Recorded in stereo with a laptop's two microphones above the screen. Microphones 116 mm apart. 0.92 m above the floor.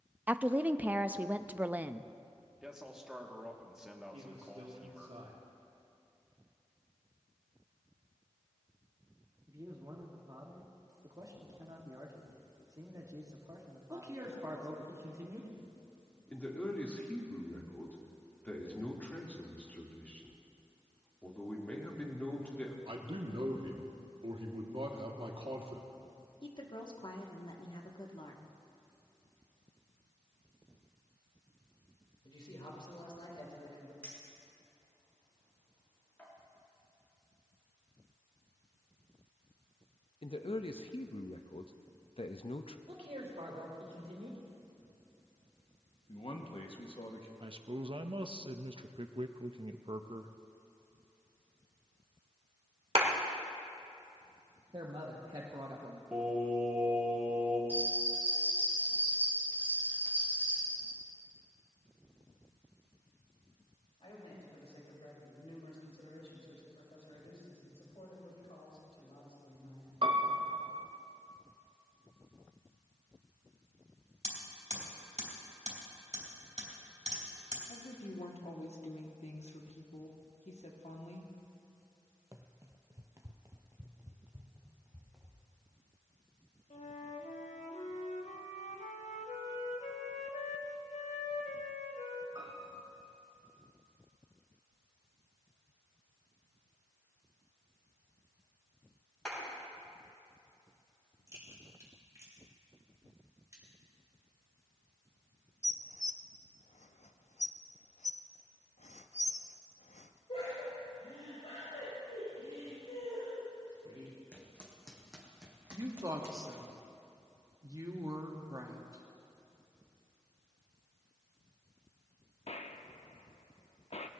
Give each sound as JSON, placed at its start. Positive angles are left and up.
{"t": 0.3, "sound": "a woman speaking", "side_deg": -15, "distance_m": 0.5}
{"t": 2.6, "sound": "a man speaking", "side_deg": -5, "distance_m": 2.0}
{"t": 4.1, "sound": "a man speaking", "side_deg": -60, "distance_m": 2.0}
{"t": 9.5, "sound": "a man speaking", "side_deg": -30, "distance_m": 1.5}
{"t": 13.9, "sound": "a man speaking", "side_deg": -25, "distance_m": 1.6}
{"t": 16.3, "sound": "a man speaking", "side_deg": 10, "distance_m": 3.0}
{"t": 22.9, "sound": "a man speaking", "side_deg": -50, "distance_m": 1.8}
{"t": 26.4, "sound": "a woman speaking", "side_deg": 45, "distance_m": 2.0}
{"t": 32.2, "sound": "a man speaking", "side_deg": 45, "distance_m": 3.5}
{"t": 34.0, "sound": "a clink", "side_deg": 15, "distance_m": 6.5}
{"t": 40.2, "sound": "a man speaking", "side_deg": 55, "distance_m": 0.7}
{"t": 42.9, "sound": "a man speaking", "side_deg": -65, "distance_m": 3.5}
{"t": 46.1, "sound": "a man speaking", "side_deg": 50, "distance_m": 1.4}
{"t": 47.4, "sound": "a man speaking", "side_deg": -50, "distance_m": 0.6}
{"t": 53.0, "sound": "a clap", "side_deg": -60, "distance_m": 2.0}
{"t": 54.7, "sound": "a woman speaking", "side_deg": -45, "distance_m": 1.4}
{"t": 56.1, "sound": "singing", "side_deg": -10, "distance_m": 5.0}
{"t": 57.7, "sound": "a bell", "side_deg": 15, "distance_m": 3.0}
{"t": 64.0, "sound": "a man speaking", "side_deg": 60, "distance_m": 4.0}
{"t": 70.0, "sound": "a piano", "side_deg": -50, "distance_m": 1.0}
{"t": 74.2, "sound": "hammering", "side_deg": -85, "distance_m": 3.5}
{"t": 77.7, "sound": "a woman speaking", "side_deg": 75, "distance_m": 1.9}
{"t": 82.3, "sound": "running footsteps", "side_deg": -25, "distance_m": 1.2}
{"t": 86.7, "sound": "a flute", "side_deg": 80, "distance_m": 1.1}
{"t": 92.3, "sound": "a piano", "side_deg": -30, "distance_m": 6.0}
{"t": 99.2, "sound": "a clap", "side_deg": 10, "distance_m": 5.5}
{"t": 101.3, "sound": "a crack", "side_deg": -25, "distance_m": 3.5}
{"t": 105.6, "sound": "dishes clattering", "side_deg": 85, "distance_m": 0.6}
{"t": 110.3, "sound": "laughter", "side_deg": 60, "distance_m": 6.0}
{"t": 114.3, "sound": "footsteps", "side_deg": 15, "distance_m": 3.5}
{"t": 115.7, "sound": "a woman speaking", "side_deg": -30, "distance_m": 1.2}
{"t": 122.5, "sound": "a gunshot", "side_deg": 65, "distance_m": 0.6}